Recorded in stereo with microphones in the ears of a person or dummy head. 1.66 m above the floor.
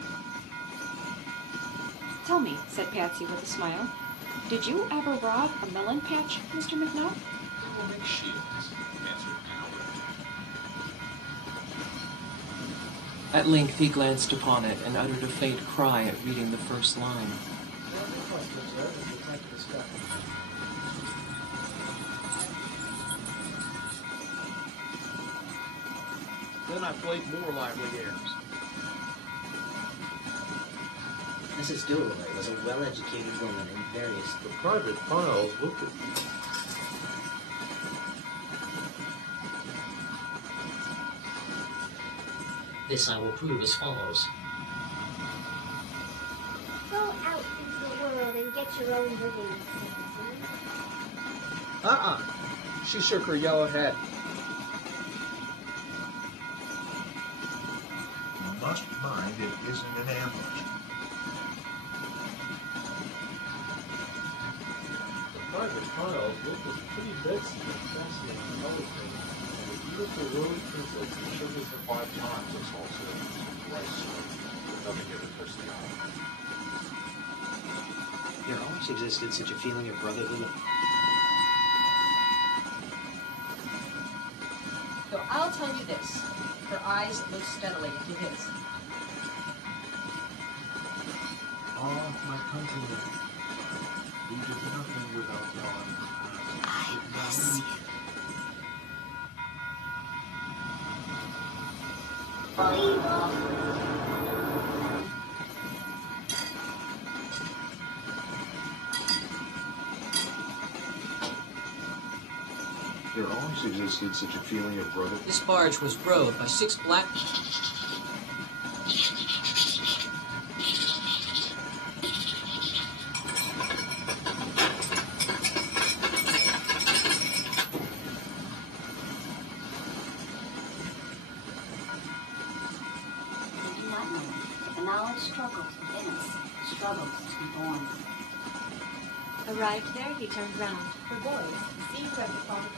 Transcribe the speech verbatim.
"Tell me," said Patsy with a smile, "did you ever rob a melon patch, Mister McNutt?" "We will make shields," answered Howard. At length he glanced upon it and uttered a faint cry at reading the first line. Then I played more lively airs. Missus Doolittle was a well-educated woman in various... The private files looked at you. This I will prove as follows. Go out into the world and get your own living, Susan. Uh-uh. She shook her yellow head. You must mind it isn't an ambush. Private files looked at pretty betsy and fascinating telephone, and the beautiful road princess who showed us her five times was also the right sort, but nothing ever touched the eye. There always existed such a feeling of brotherly. So I'll tell you this. Her eyes looked steadily into his. Oh, my countrymen. We did nothing without God. I miss you. There always existed such a feeling of brother. This barge was rowed by six black... Arrived there, he turned round. For boys, see where the father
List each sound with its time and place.
2.2 s a woman speaking: 40° right (ahead or behind), 0.7 m
7.6 s a man speaking: 80° right, 1.5 m
13.3 s a woman speaking: 45° right (ahead or behind), 0.8 m
17.9 s a man speaking: 85° right, 1.5 m
19.9 s keys jangling: 55° right (ahead or behind), 1.8 m
26.7 s a man speaking: centre (ahead or behind), 0.9 m
31.6 s a man speaking: centre (ahead or behind), 3 m
34.4 s a man speaking: 40° right (ahead or behind), 0.9 m
36.1 s a dropped coin: 20° left (ahead or behind), 3.5 m
42.9 s a man speaking: 40° right (ahead or behind), 2 m
46.9 s a woman speaking: 45° right (ahead or behind), 1.7 m
51.8 s a woman speaking: 10° right (ahead or behind), 0.8 m
58.4 s a man speaking: 80° left, 1.1 m
65.3 s a man speaking: 40° left (ahead or behind), 1.3 m
71.9 s a man speaking: 5° left (ahead or behind), 4 m
78.5 s a man speaking: 50° left (ahead or behind), 1.2 m
80.6 s a trumpet: 50° left (ahead or behind), 1.3 m
85.1 s a woman speaking: 5° left (ahead or behind), 3 m
91.7 s a man speaking: 85° right, 1.3 m
96.6 s whispering: 70° left (ahead or behind), 0.7 m
102.6 s a toilet flushing: 5° left (ahead or behind), 3.5 m
106.3 s cutlery clinking: 70° right (ahead or behind), 2 m
111.2 s a pop: centre (ahead or behind), 0.7 m
113.1 s a man speaking: 25° left (ahead or behind), 0.7 m
115.3 s a man speaking: 85° right, 1.0 m
117.1 s writing: 40° left (ahead or behind), 3.5 m
123.1 s cutlery clinking: 20° left (ahead or behind), 1.8 m
127.7 s a squeak: 5° left (ahead or behind), 2.5 m
133.6 s a woman speaking: 25° left (ahead or behind), 3.5 m
139.5 s a woman speaking: 15° left (ahead or behind), 1.5 m
141.1 s a woman speaking: 30° right (ahead or behind), 1.6 m